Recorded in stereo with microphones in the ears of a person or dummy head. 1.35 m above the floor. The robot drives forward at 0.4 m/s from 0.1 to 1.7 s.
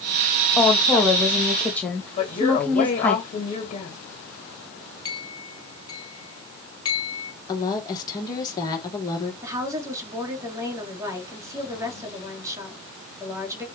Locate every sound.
0.6 s a woman speaking: 10° left (ahead or behind), 1.7 m
2.2 s a woman speaking: 40° left (ahead or behind), 2.5 m
5.0 s a clink: 25° left (ahead or behind), 2.5 m
7.5 s a woman speaking: 25° left (ahead or behind), 3 m
9.4 s a woman speaking: 20° right (ahead or behind), 2.5 m